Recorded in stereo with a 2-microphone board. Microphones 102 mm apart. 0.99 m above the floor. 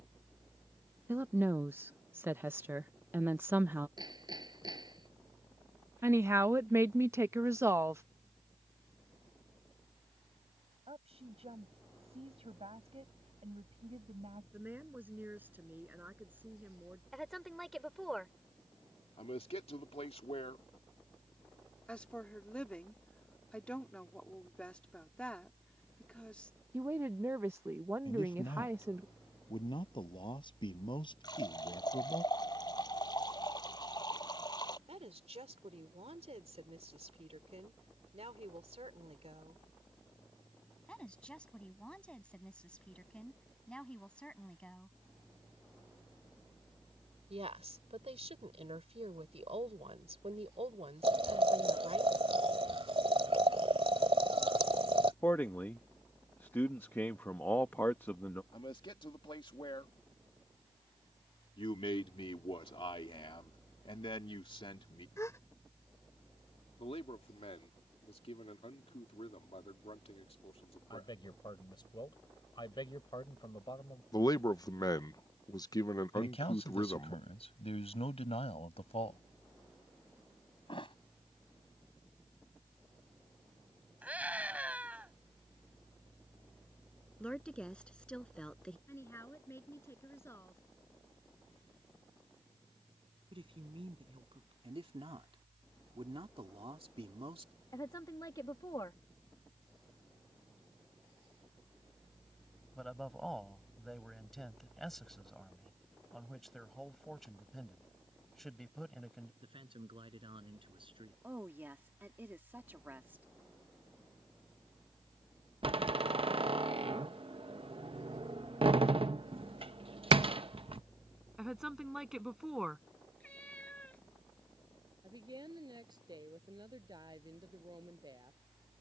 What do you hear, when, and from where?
1.1 s a woman speaking: 20° right (ahead or behind)
4.0 s hammering: 45° right (ahead or behind)
6.0 s a woman speaking: 25° right (ahead or behind)
10.9 s a woman speaking: 75° right (ahead or behind)
14.5 s a woman speaking: 20° right (ahead or behind)
17.1 s a woman speaking: centre (ahead or behind)
19.2 s a man speaking: 75° left (ahead or behind)
21.9 s a woman speaking: 10° left (ahead or behind)
26.7 s a woman speaking: 25° right (ahead or behind)
28.1 s a man speaking: 50° left (ahead or behind)
31.2 s a running tap: 40° left (ahead or behind)
34.9 s a woman speaking: 80° right
40.9 s a woman speaking: 10° left (ahead or behind)
47.3 s a woman speaking: 80° right
51.0 s boiling: 65° right (ahead or behind)
55.2 s a man speaking: 20° left (ahead or behind)
58.5 s a man speaking: 50° left (ahead or behind)
61.6 s a man speaking: 55° left (ahead or behind)
65.2 s a gasp: 25° left (ahead or behind)
66.8 s a man speaking: 70° left (ahead or behind)
70.9 s a man speaking: 50° left (ahead or behind)
74.1 s a man speaking: 40° left (ahead or behind)
76.2 s a man speaking: 70° left (ahead or behind)
80.7 s a thud: 55° left (ahead or behind)
84.0 s a scream: 15° right (ahead or behind)
87.2 s a woman speaking: 10° left (ahead or behind)
88.9 s a woman speaking: 25° left (ahead or behind)
93.3 s a woman speaking: 55° right (ahead or behind)
94.6 s a man speaking: 60° right (ahead or behind)
97.7 s a woman speaking: 40° left (ahead or behind)
102.8 s a man speaking: centre (ahead or behind)
109.4 s a man speaking: 55° right (ahead or behind)
111.2 s a woman speaking: 20° right (ahead or behind)
115.6 s a door slam: 60° right (ahead or behind)
121.4 s a woman speaking: 5° right (ahead or behind)
123.2 s a cat meowing: 15° left (ahead or behind)
125.0 s a woman speaking: 45° right (ahead or behind)